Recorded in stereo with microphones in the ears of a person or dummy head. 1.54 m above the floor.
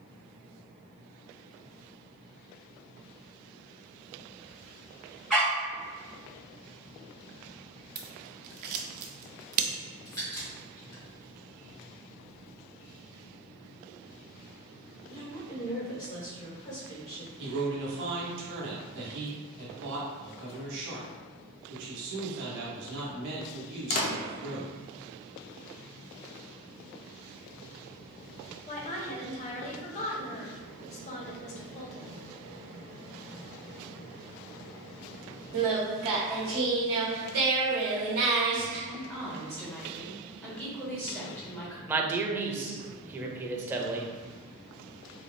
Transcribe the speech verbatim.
Lester husbandship. He rode in a fine turnout that he had bought of Governor Sharp, which he soon found out was not meant for use on that road. Why, I had entirely forgotten her, responded Mister Fulton. Look at the Gino, they're really nice. And I, Mister Knightley, I'm equally stout in my... My dear niece, he repeated steadily.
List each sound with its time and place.
5.3 s a dog barking: centre (ahead or behind), 1.1 m
8.0 s scissors: 50° right (ahead or behind), 0.5 m
10.1 s a crack: 20° left (ahead or behind), 1.4 m
15.1 s a woman speaking: 45° left (ahead or behind), 1.8 m
17.4 s a man speaking: 60° right (ahead or behind), 0.9 m
23.9 s a door slam: 40° left (ahead or behind), 0.6 m
28.7 s a woman speaking: 35° left (ahead or behind), 0.7 m
35.5 s singing: 50° right (ahead or behind), 1.2 m
38.9 s a woman speaking: 10° left (ahead or behind), 1.2 m
41.9 s a man speaking: 10° right (ahead or behind), 0.6 m